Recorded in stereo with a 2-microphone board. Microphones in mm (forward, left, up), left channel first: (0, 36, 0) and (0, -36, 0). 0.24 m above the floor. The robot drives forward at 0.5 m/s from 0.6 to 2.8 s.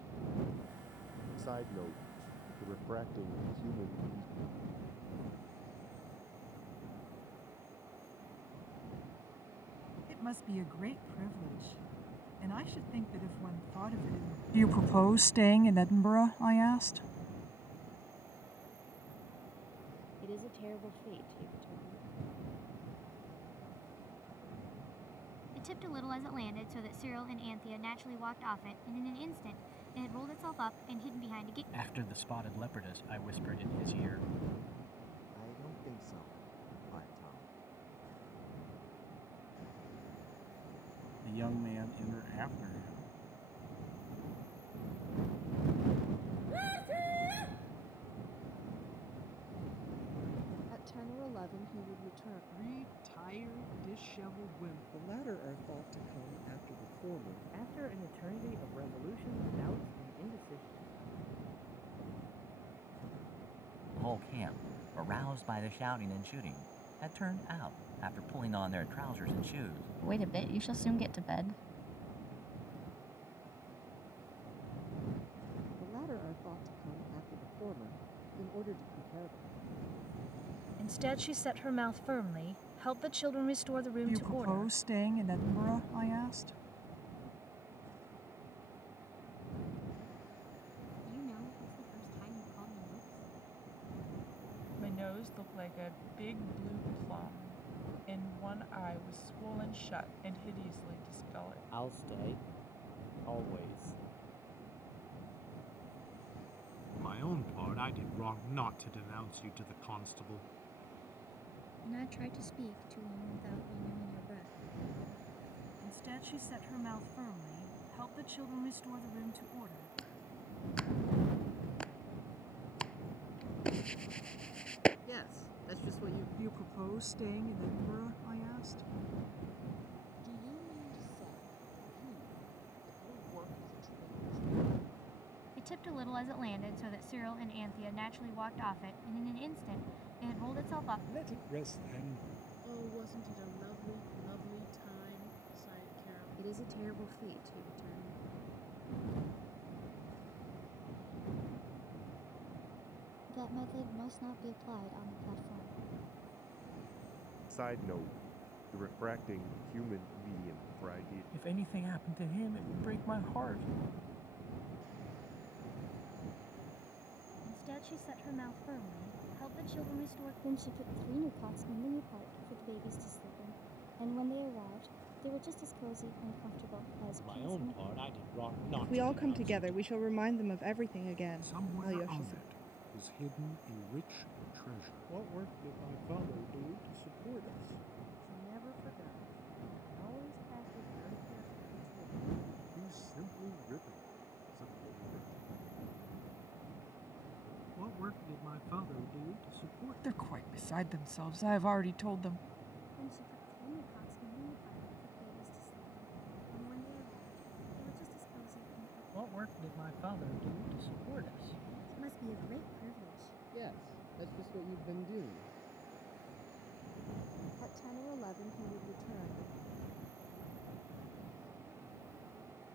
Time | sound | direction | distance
1.4 | a man speaking | 65° right (ahead or behind) | ?
10.1 | a woman speaking | 30° right (ahead or behind) | ?
14.5 | a woman speaking | 40° left (ahead or behind) | ?
20.2 | a woman speaking | 20° left (ahead or behind) | ?
25.6 | a woman speaking | 5° left (ahead or behind) | ?
31.7 | a man speaking | 25° left (ahead or behind) | ?
35.3 | a man speaking | 60° left (ahead or behind) | ?
41.2 | a man speaking | 45° right (ahead or behind) | ?
46.5 | a scream | 25° right (ahead or behind) | ?
50.7 | a woman speaking | 5° left (ahead or behind) | ?
52.5 | a woman speaking | 15° left (ahead or behind) | ?
54.9 | a man speaking | 50° left (ahead or behind) | ?
57.5 | a man speaking | 20° right (ahead or behind) | ?
63.9 | a man speaking | 30° right (ahead or behind) | ?
70.0 | a woman speaking | 15° left (ahead or behind) | ?
75.8 | a man speaking | 65° right (ahead or behind) | ?
80.8 | a woman speaking | 15° right (ahead or behind) | ?
84.1 | a woman speaking | 45° right (ahead or behind) | ?
91.1 | a woman speaking | 20° left (ahead or behind) | ?
94.8 | a woman speaking | 15° left (ahead or behind) | ?
101.7 | a man speaking | 35° left (ahead or behind) | ?
106.9 | a man speaking | 25° left (ahead or behind) | ?
111.8 | a woman speaking | 10° left (ahead or behind) | ?
115.8 | a woman speaking | 30° right (ahead or behind) | ?
120.0 | a clap | 15° left (ahead or behind) | ?
125.1 | a man speaking | 45° left (ahead or behind) | ?
126.4 | a woman speaking | 55° right (ahead or behind) | ?
130.2 | a woman speaking | 70° right (ahead or behind) | ?
135.6 | a woman speaking | 10° left (ahead or behind) | ?
141.1 | a man speaking | 10° left (ahead or behind) | ?
142.6 | a woman speaking | 60° right (ahead or behind) | ?
146.4 | a woman speaking | 50° right (ahead or behind) | ?
153.3 | a woman speaking | 80° right | ?
157.5 | a man speaking | 15° right (ahead or behind) | ?
161.3 | a man speaking | 35° left (ahead or behind) | ?
167.4 | a woman speaking | 15° left (ahead or behind) | ?
170.4 | a woman speaking | 70° right (ahead or behind) | ?
177.2 | a man speaking | 10° left (ahead or behind) | ?
178.8 | a woman speaking | 15° right (ahead or behind) | ?
181.4 | a woman speaking | 25° right (ahead or behind) | ?
185.1 | a man speaking | 45° right (ahead or behind) | ?
188.2 | a woman speaking | 45° right (ahead or behind) | ?
192.7 | a man speaking | 60° right (ahead or behind) | ?
197.8 | a man speaking | 40° right (ahead or behind) | ?
200.0 | a woman speaking | 10° left (ahead or behind) | ?
203.0 | a woman speaking | 50° left (ahead or behind) | ?
209.1 | a man speaking | 30° right (ahead or behind) | ?
211.9 | a woman speaking | 60° right (ahead or behind) | ?
213.5 | a man speaking | 75° right (ahead or behind) | ?
217.6 | a woman speaking | 80° left | ?